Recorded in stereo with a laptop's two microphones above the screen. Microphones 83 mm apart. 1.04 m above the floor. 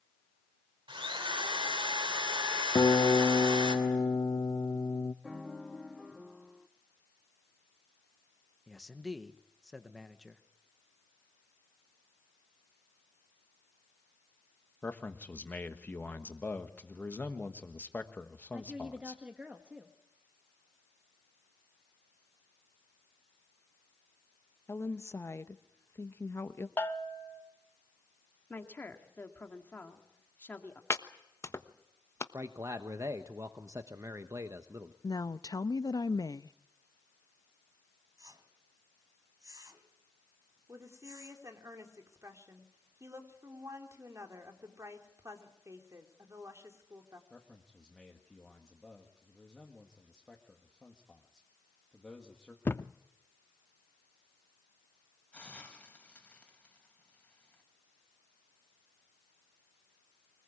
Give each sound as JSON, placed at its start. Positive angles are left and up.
{"t": 0.9, "sound": "a drill", "side_deg": -90, "distance_m": 3.0}
{"t": 2.8, "sound": "a guitar", "side_deg": 50, "distance_m": 0.7}
{"t": 5.2, "sound": "a piano", "side_deg": 0, "distance_m": 1.7}
{"t": 8.7, "sound": "a man speaking", "side_deg": -5, "distance_m": 1.1}
{"t": 14.8, "sound": "a man speaking", "side_deg": 20, "distance_m": 1.3}
{"t": 18.5, "sound": "a woman speaking", "side_deg": -15, "distance_m": 1.1}
{"t": 24.7, "sound": "a woman speaking", "side_deg": 30, "distance_m": 0.8}
{"t": 26.8, "sound": "a bell", "side_deg": 25, "distance_m": 0.8}
{"t": 28.5, "sound": "a woman speaking", "side_deg": 25, "distance_m": 2.0}
{"t": 30.9, "sound": "chopping", "side_deg": 35, "distance_m": 1.2}
{"t": 32.3, "sound": "a man speaking", "side_deg": -40, "distance_m": 1.1}
{"t": 35.0, "sound": "a woman speaking", "side_deg": 50, "distance_m": 0.8}
{"t": 38.2, "sound": "a whoosh", "side_deg": -45, "distance_m": 2.5}
{"t": 40.7, "sound": "a woman speaking", "side_deg": -35, "distance_m": 3.5}
{"t": 47.3, "sound": "a man speaking", "side_deg": 5, "distance_m": 1.5}
{"t": 52.6, "sound": "a thud", "side_deg": 25, "distance_m": 0.5}
{"t": 55.3, "sound": "a hiss", "side_deg": 15, "distance_m": 6.0}